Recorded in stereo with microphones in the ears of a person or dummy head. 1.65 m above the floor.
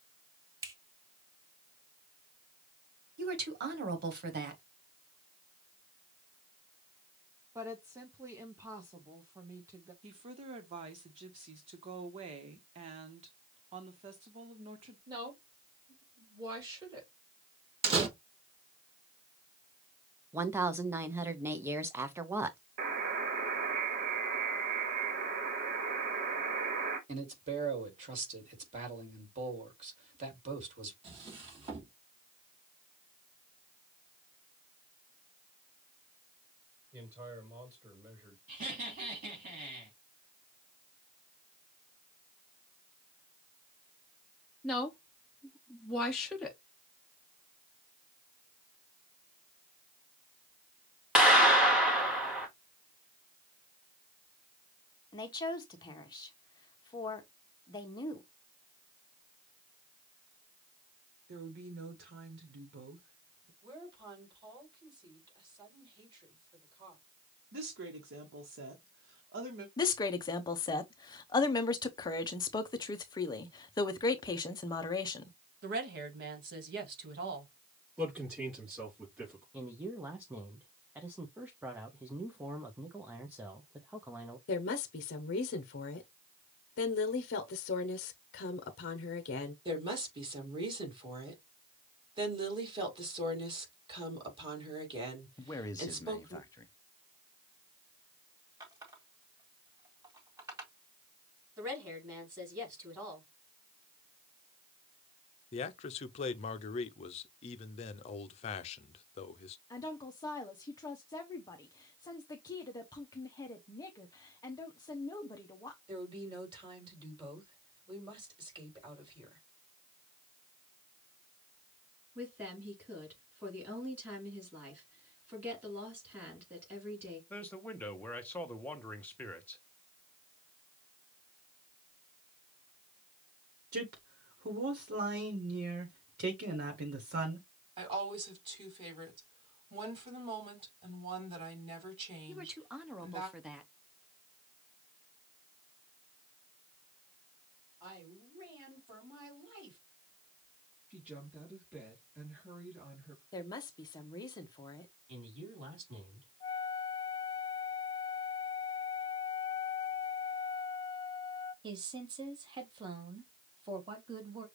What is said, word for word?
You are too honorable for that. But it's simply impossible for me to go. He further advised the gypsies to go away, and on the festival of Notre Dame... No. Why should it? one thousand nine hundred eight years after what? In its barrow it trusted, its battling and bulwarks. That boast was... The entire monster measured... No. Why should it? And they chose to perish, for they knew. There would be no time to do both. Whereupon Paul conceived a sudden hatred for the cock. This great example set, other mem- This great example set, other members took courage and spoke the truth freely, though with great patience and moderation. The red-haired man says yes to it all. Blood contained himself with difficulty. In the year last named, Edison first brought out his new form of nickel iron cell with alkaline. There must be some reason for it. Then Lily felt the soreness come upon her again. There must be some reason for it. Then Lily felt the soreness come upon her again. Where is his manufacturing? The red-haired man says yes to it all. The actress who played Marguerite was even then old-fashioned, though his... And Uncle Silas, he trusts everybody, sends the key to the pumpkin-headed nigger, and don't send nobody to watch. There would be no time to do both. We must escape out of here. With them he could, for the only time in his life, forget the lost hand that every day... There's the window where I saw the wandering spirits. Chip, who was lying near, taking a nap in the sun. I always have two favorites, one for the moment and one that I never change. You were too honorable that... for that. I ran for my life. She jumped out of bed and hurried on her... There must be some reason for it. In the year last named... His senses had flown, for what good work...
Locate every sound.
0.6 s a finger snap: 20° right (ahead or behind), 1.1 m
3.2 s a woman speaking: 60° right (ahead or behind), 1.2 m
7.5 s a woman speaking: 15° right (ahead or behind), 0.8 m
10.0 s a woman speaking: 35° right (ahead or behind), 1.1 m
15.1 s a woman speaking: 25° right (ahead or behind), 2.5 m
17.8 s a door slam: 40° right (ahead or behind), 1.3 m
20.3 s a woman speaking: 10° right (ahead or behind), 0.6 m
22.8 s a buzzer: 45° right (ahead or behind), 1.4 m
27.1 s a man speaking: 45° right (ahead or behind), 2.5 m
31.0 s a drawer: 35° right (ahead or behind), 2 m
36.9 s a man speaking: 15° right (ahead or behind), 1.8 m
38.5 s laughter: 45° right (ahead or behind), 3 m
44.6 s a woman speaking: centre (ahead or behind), 0.6 m
51.1 s a clap: centre (ahead or behind), 1.3 m
55.1 s a woman speaking: 30° left (ahead or behind), 1.1 m
61.3 s a woman speaking: 65° right (ahead or behind), 1.1 m
63.6 s a woman speaking: 30° right (ahead or behind), 3.5 m
67.5 s a woman speaking: 65° right (ahead or behind), 1.2 m
69.8 s a woman speaking: 25° left (ahead or behind), 0.7 m
75.6 s a woman speaking: 65° right (ahead or behind), 1.6 m
78.0 s a man speaking: 10° right (ahead or behind), 3.5 m
79.5 s a man speaking: 10° right (ahead or behind), 0.6 m
84.5 s a woman speaking: 55° left (ahead or behind), 0.8 m
89.7 s a woman speaking: 30° right (ahead or behind), 2.5 m
95.4 s a man speaking: 20° left (ahead or behind), 0.7 m
98.6 s a running tap: 15° right (ahead or behind), 1.8 m
101.6 s a woman speaking: 20° right (ahead or behind), 3.5 m
105.5 s a man speaking: 40° left (ahead or behind), 0.6 m
109.7 s a woman speaking: 25° left (ahead or behind), 0.7 m
115.9 s a woman speaking: 30° right (ahead or behind), 3.5 m
122.2 s a woman speaking: 15° right (ahead or behind), 3.5 m
127.3 s a man speaking: 15° left (ahead or behind), 0.9 m
133.7 s a man speaking: 55° right (ahead or behind), 1.1 m
137.8 s a woman speaking: 35° right (ahead or behind), 4 m
142.3 s a woman speaking: 5° right (ahead or behind), 0.6 m
147.8 s a woman speaking: 25° right (ahead or behind), 4 m
150.9 s a woman speaking: 10° right (ahead or behind), 3 m
153.3 s a woman speaking: 25° left (ahead or behind), 0.9 m
155.1 s a man speaking: 40° right (ahead or behind), 3.5 m
156.4 s a flute: 25° left (ahead or behind), 0.9 m
161.6 s a woman speaking: 30° right (ahead or behind), 1.1 m